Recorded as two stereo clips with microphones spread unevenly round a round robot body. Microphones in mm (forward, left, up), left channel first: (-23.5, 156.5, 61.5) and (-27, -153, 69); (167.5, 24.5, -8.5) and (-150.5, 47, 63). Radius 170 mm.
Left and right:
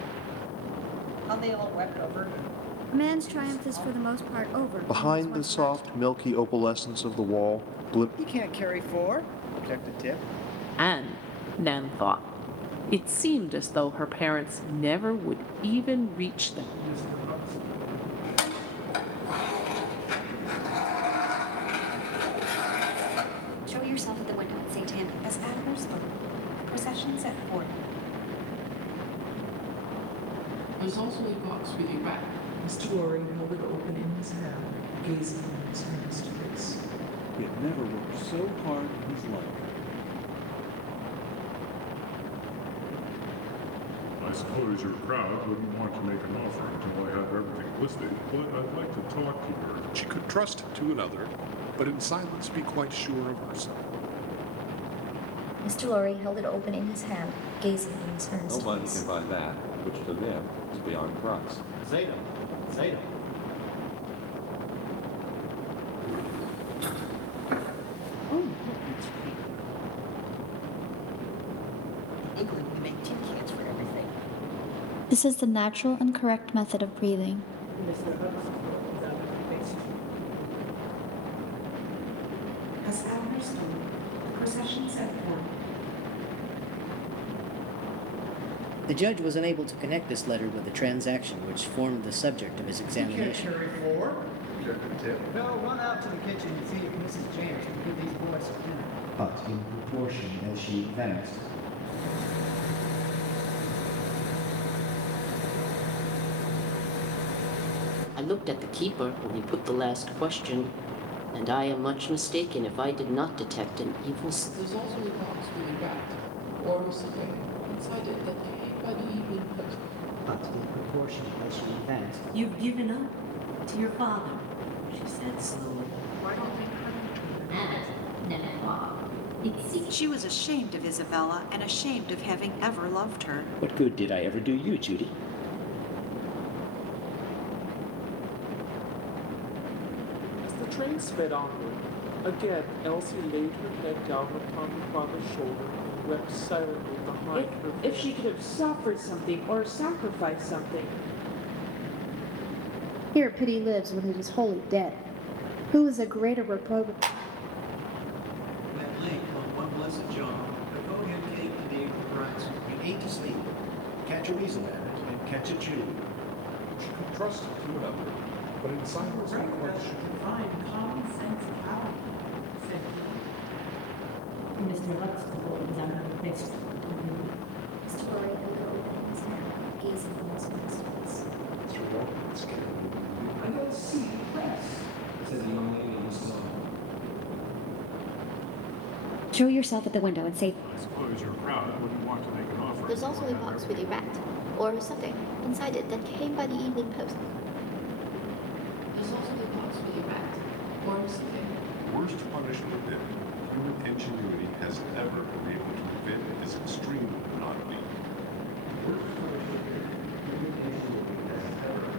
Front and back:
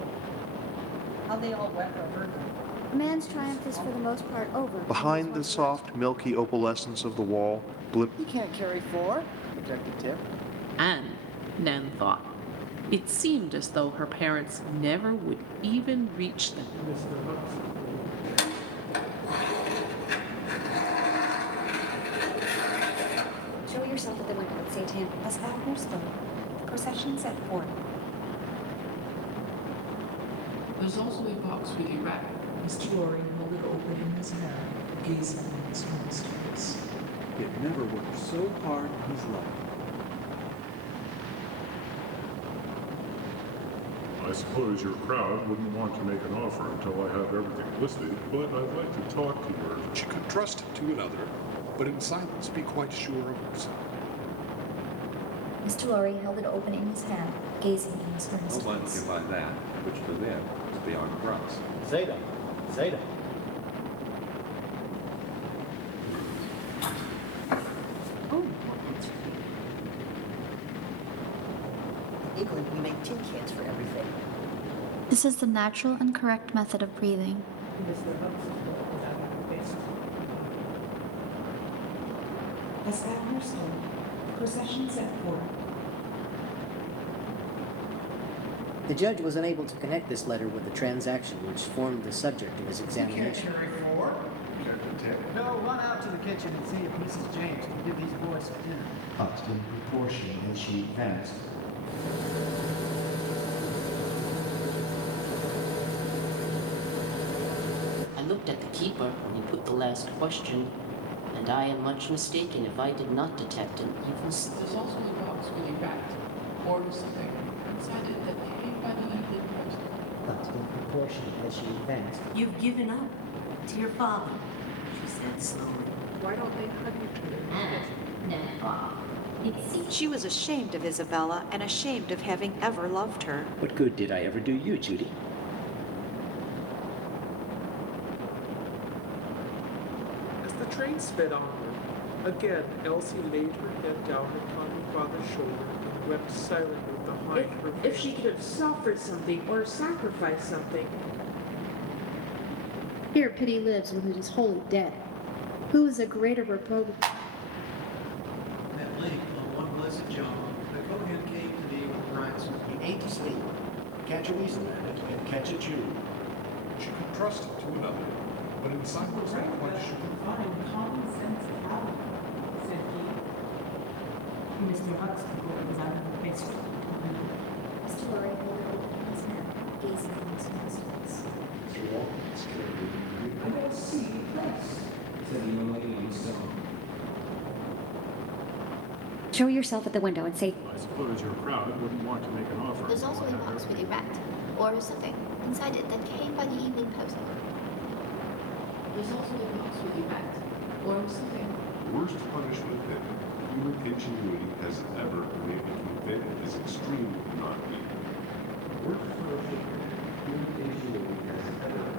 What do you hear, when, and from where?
1.3 s a woman speaking: 105° right, 3 m
2.9 s a woman speaking: 65° right, 1.0 m
4.9 s a man speaking: 50° left, 0.7 m
8.2 s a man speaking: 85° left, 1.0 m
10.8 s a woman speaking: 160° left, 0.7 m
16.8 s a woman speaking: 95° right, 6.5 m
18.2 s keys jangling: 55° left, 2.5 m
23.7 s a woman speaking: 75° right, 1.8 m
25.2 s a woman speaking: 95° left, 3.5 m
30.8 s a woman speaking: 50° right, 4.5 m
32.6 s a woman speaking: 145° right, 9 m
37.4 s a man speaking: 40° left, 1.3 m
44.2 s a man speaking: 140° left, 6 m
50.0 s a man speaking: 125° right, 0.8 m
55.6 s a woman speaking: 175° left, 3 m
58.5 s a man speaking: 125° left, 1.4 m
61.8 s a man speaking: 75° left, 2.0 m
66.0 s footsteps: 35° right, 7.5 m; by 68.1 s 30° right, 5 m
68.3 s a woman speaking: 150° left, 1.5 m
72.2 s a man speaking: 105° left, 4 m
75.1 s a woman speaking: 145° left, 0.8 m
77.8 s a woman speaking: 140° right, 2.5 m
82.8 s a woman speaking: 80° right, 10 m
88.9 s a man speaking: 85° right, 1.0 m
93.0 s a man speaking: 35° right, 7.5 m
95.3 s a man speaking: 35° left, 3 m
99.2 s a man speaking: 10° right, 3.5 m
101.9 s a rattle: 75° left, 3 m
108.2 s a woman speaking: straight behind, 2.0 m
114.6 s a woman speaking: 165° right, 9.5 m
120.3 s a man speaking: 60° right, 1.4 m
122.3 s a woman speaking: 20° right, 4 m
126.2 s a woman speaking: 120° left, 6.5 m
127.5 s a woman speaking: 150° right, 5 m
129.9 s a woman speaking: 80° left, 1.7 m
133.6 s a man speaking: 125° left, 1.3 m
140.4 s a woman speaking: 20° left, 1.6 m
147.3 s a woman speaking: 25° left, 1.5 m
153.2 s a woman speaking: 15° right, 0.9 m
157.0 s a clap: 155° right, 1.5 m
158.7 s a man speaking: 55° right, 8 m
162.7 s a man speaking: 150° right, 4.5 m
166.8 s a man speaking: 15° right, 1.9 m
169.0 s a woman speaking: 75° right, 8 m
174.6 s a woman speaking: 20° left, 5 m
177.8 s a woman speaking: 60° right, 6.5 m
181.6 s a man speaking: 100° right, 9 m
183.4 s a man speaking: 120° right, 6.5 m
189.3 s a woman speaking: 55° left, 0.8 m
190.6 s a man speaking: 105° left, 4.5 m
192.9 s a woman speaking: straight ahead, 2 m
198.9 s a woman speaking: 85° right, 8 m
201.8 s a man speaking: 80° right, 3 m
208.7 s a man speaking: 90° right, 8 m